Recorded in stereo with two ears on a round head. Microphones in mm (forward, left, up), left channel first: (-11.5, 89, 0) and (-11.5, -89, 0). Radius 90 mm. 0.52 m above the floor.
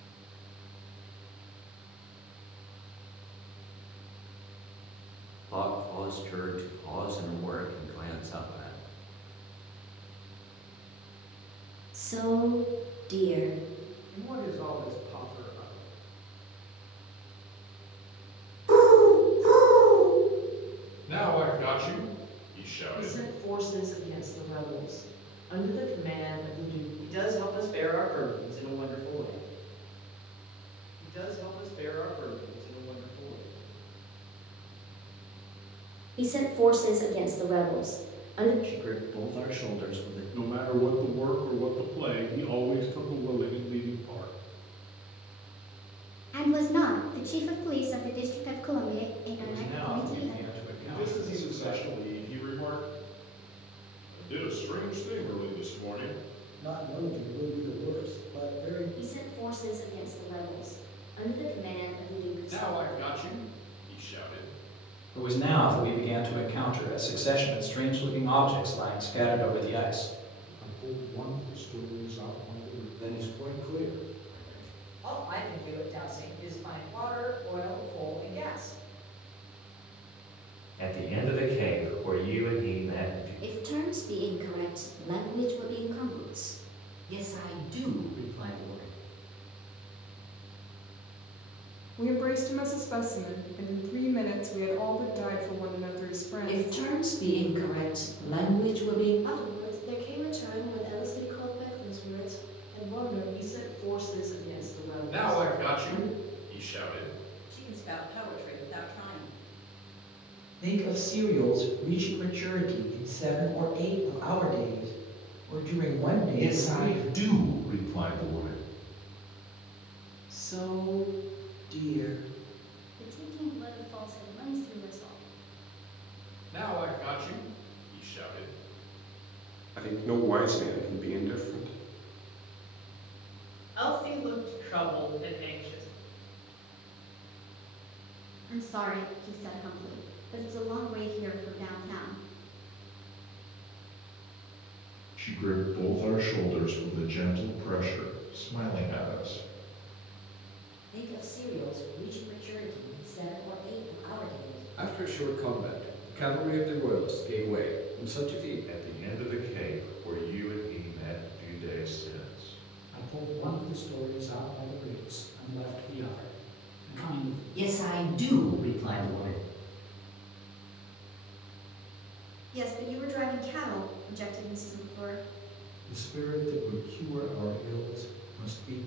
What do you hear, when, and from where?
5.5 s a man speaking: 10° left (ahead or behind), 0.8 m
11.9 s a woman speaking: 35° right (ahead or behind), 0.8 m
14.1 s a man speaking: 20° right (ahead or behind), 1.0 m
18.7 s a bird: 70° right (ahead or behind), 1.2 m
21.1 s a man speaking: 45° left (ahead or behind), 1.4 m
22.9 s a woman speaking: 35° left (ahead or behind), 1.3 m
27.0 s a man speaking: 40° right (ahead or behind), 1.7 m
31.0 s a man speaking: 20° left (ahead or behind), 1.7 m
36.2 s a woman speaking: 25° right (ahead or behind), 1.0 m
38.6 s a man speaking: 5° right (ahead or behind), 0.7 m
40.3 s a man speaking: 20° right (ahead or behind), 0.6 m
46.3 s a woman speaking: 15° left (ahead or behind), 0.7 m
49.4 s a man speaking: 25° right (ahead or behind), 1.2 m
50.8 s a man speaking: 40° left (ahead or behind), 0.9 m
56.6 s a man speaking: 30° right (ahead or behind), 1.3 m
59.0 s a woman speaking: 35° left (ahead or behind), 1.2 m
62.5 s a man speaking: 35° left (ahead or behind), 0.8 m
65.2 s a man speaking: 25° left (ahead or behind), 0.9 m
70.6 s a man speaking: 5° left (ahead or behind), 0.8 m
73.0 s a man speaking: 20° right (ahead or behind), 1.2 m
75.0 s a woman speaking: 15° right (ahead or behind), 1.7 m
80.8 s a man speaking: 35° left (ahead or behind), 1.7 m
83.4 s a woman speaking: 25° right (ahead or behind), 0.8 m
87.1 s a man speaking: 55° right (ahead or behind), 1.1 m
92.0 s a woman speaking: 15° left (ahead or behind), 0.6 m
96.5 s a woman speaking: 25° left (ahead or behind), 0.8 m
99.2 s a woman speaking: 30° left (ahead or behind), 1.2 m
103.3 s a woman speaking: 30° left (ahead or behind), 1.4 m
105.1 s a man speaking: centre (ahead or behind), 1.9 m
107.5 s a woman speaking: 40° left (ahead or behind), 1.1 m
110.6 s a woman speaking: 10° right (ahead or behind), 1.9 m
116.4 s a man speaking: 15° left (ahead or behind), 1.2 m
120.3 s a woman speaking: 20° left (ahead or behind), 0.9 m
123.0 s a woman speaking: 5° right (ahead or behind), 0.8 m
126.5 s a man speaking: 5° right (ahead or behind), 1.2 m
129.8 s a man speaking: 10° right (ahead or behind), 0.7 m
133.8 s a woman speaking: 60° left (ahead or behind), 1.8 m
138.5 s a woman speaking: 15° right (ahead or behind), 0.7 m
145.2 s a man speaking: 40° left (ahead or behind), 1.1 m
150.9 s a woman speaking: 55° left (ahead or behind), 1.1 m
154.8 s a man speaking: 50° right (ahead or behind), 1.5 m
158.7 s a man speaking: 35° right (ahead or behind), 0.9 m
162.9 s a man speaking: 60° left (ahead or behind), 1.7 m
167.5 s a man speaking: 15° left (ahead or behind), 1.9 m
172.5 s a woman speaking: 50° right (ahead or behind), 1.4 m
175.9 s a man speaking: 35° right (ahead or behind), 1.3 m